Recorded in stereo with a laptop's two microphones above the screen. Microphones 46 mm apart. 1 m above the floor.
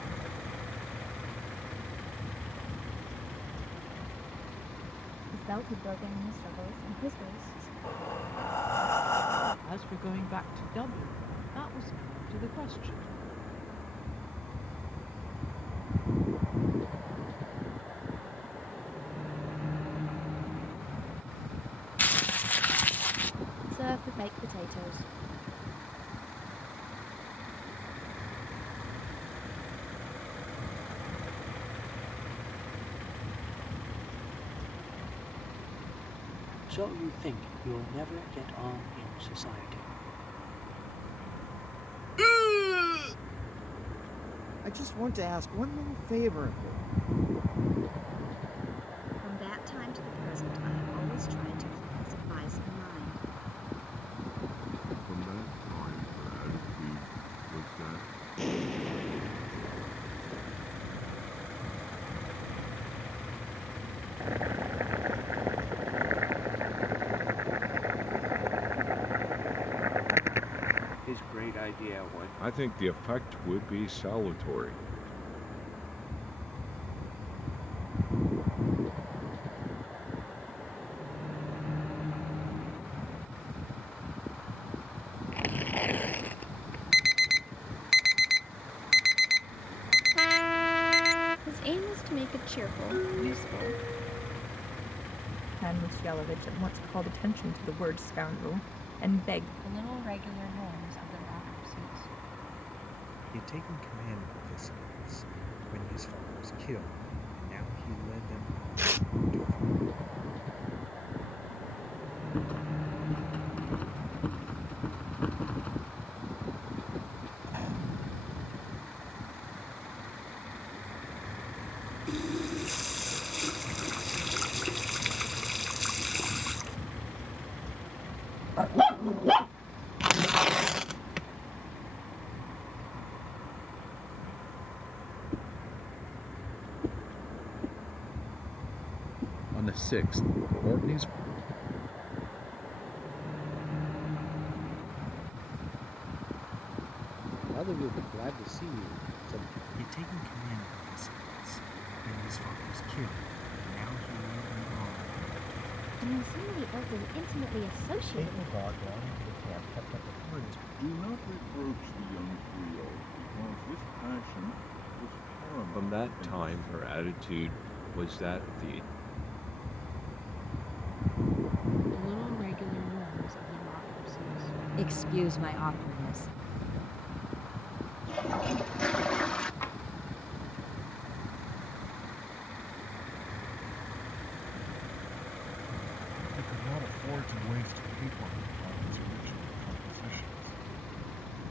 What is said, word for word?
Is that keep building his struggles and his ghosts. As for going back to Dublin, that was not out of the question. Serve the baked potatoes. So you think you'll never get on in society? I just want to ask one little favor of you. From that time to the present, I have always tried to keep his advice in mind. From that time, her attitude was that his great idea was... I think the effect would be salutary. His aim was to make it cheerful, useful. Pan Mickielewicz at once called attention to the word scoundrel and begged the little regular norms of their autocracies. He had taken command of the civilians when his father was killed, and now he led them on to fight. On the sixth, the Orkneys My mother will be glad to see you, said. He had taken command of the Visigoths when his father was killed, and now he led them on to fight. And when somebody else is intimately associated Faithful with dog belonging to the camp kept up a furious... Do not reproach the young Creole, because this passion was paramount. From that time, her attitude was that of the... the little regular norms of their autocracies. Excuse my awkwardness. He could not afford to waste paper upon his original compositions.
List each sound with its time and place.
5.3 s a woman speaking: 70° right (ahead or behind)
7.8 s breathing: 80° left
9.7 s a woman speaking: 25° left (ahead or behind)
22.0 s crumpling: 45° left (ahead or behind)
23.7 s a woman speaking: 40° right (ahead or behind)
36.7 s a man speaking: 15° right (ahead or behind)
42.2 s a scream: centre (ahead or behind)
44.6 s a man speaking: 75° right (ahead or behind)
49.2 s a woman speaking: 20° right (ahead or behind)
55.1 s a man speaking: 20° left (ahead or behind)
58.4 s an explosion: 10° left (ahead or behind)
64.2 s boiling: 90° right
71.1 s a man speaking: 55° left (ahead or behind)
72.4 s a man speaking: 5° left (ahead or behind)
85.3 s tearing paper: 40° left (ahead or behind)
86.9 s an alarm: 5° right (ahead or behind)
90.2 s a trumpet: centre (ahead or behind)
91.5 s a woman speaking: 30° left (ahead or behind)
92.9 s a doorbell: 70° right (ahead or behind)
95.6 s a woman speaking: 55° left (ahead or behind)
99.6 s a woman speaking: 30° right (ahead or behind)
103.3 s a man speaking: 5° left (ahead or behind)
108.8 s tearing paper: 60° right (ahead or behind)
112.3 s a rattle: 35° left (ahead or behind)
117.4 s a gunshot: 60° right (ahead or behind)
122.1 s a running tap: centre (ahead or behind)
128.6 s a dog barking: 10° right (ahead or behind)
130.0 s tearing paper: 10° right (ahead or behind)
135.3 s a whoosh: 60° right (ahead or behind)
139.5 s a man speaking: 25° left (ahead or behind)
147.3 s a man speaking: 5° right (ahead or behind)
149.8 s a man speaking: 10° left (ahead or behind)
156.0 s a woman speaking: 30° right (ahead or behind)
158.2 s a man speaking: centre (ahead or behind)
160.7 s a man speaking: 70° left (ahead or behind)
165.7 s a man speaking: 10° right (ahead or behind)
172.0 s a woman speaking: centre (ahead or behind)
174.8 s a woman speaking: 25° left (ahead or behind)
178.1 s a toilet flushing: 20° left (ahead or behind)
179.6 s tapping: 70° left (ahead or behind)
186.4 s a man speaking: 50° right (ahead or behind)